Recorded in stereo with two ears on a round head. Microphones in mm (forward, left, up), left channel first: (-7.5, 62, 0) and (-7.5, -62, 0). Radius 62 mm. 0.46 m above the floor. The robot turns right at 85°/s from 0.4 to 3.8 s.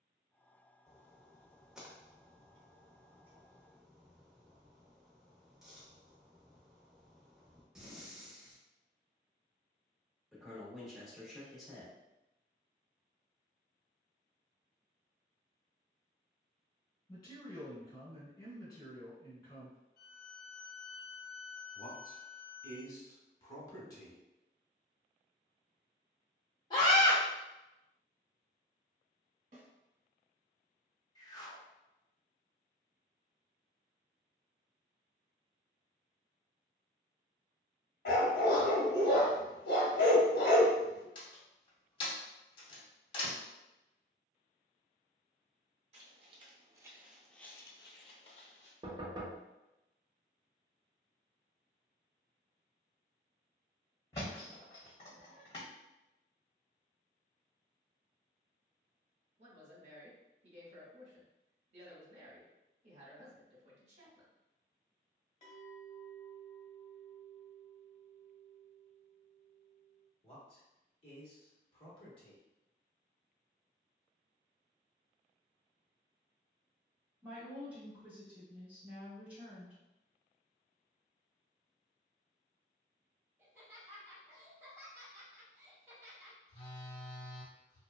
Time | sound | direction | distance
0.9 | a splash | 55° left (ahead or behind) | 0.6 m
7.8 | breathing | 5° right (ahead or behind) | 0.7 m
10.3 | a man speaking | centre (ahead or behind) | 0.9 m
17.1 | a man speaking | 25° left (ahead or behind) | 1.7 m
20.0 | a violin | 70° left (ahead or behind) | 0.5 m
21.8 | a man speaking | 25° left (ahead or behind) | 1.0 m
26.7 | a scream | 30° left (ahead or behind) | 1.3 m
29.5 | a snare drum | 50° right (ahead or behind) | 1.1 m
31.1 | a whoosh | 30° left (ahead or behind) | 0.6 m
38.0 | a dog barking | 70° left (ahead or behind) | 0.9 m
41.1 | a door slam | 35° left (ahead or behind) | 0.8 m
45.9 | footsteps | 50° right (ahead or behind) | 0.9 m
48.8 | knocking | 30° right (ahead or behind) | 0.6 m
54.1 | a thud | 30° left (ahead or behind) | 1.3 m
59.4 | a woman speaking | 50° right (ahead or behind) | 1.0 m
65.4 | a clink | 55° left (ahead or behind) | 1.2 m
70.2 | a man speaking | 40° left (ahead or behind) | 0.9 m
77.2 | a woman speaking | 10° right (ahead or behind) | 0.9 m
83.4 | laughter | 20° right (ahead or behind) | 1.1 m
86.5 | a phone buzzing | 35° left (ahead or behind) | 1.7 m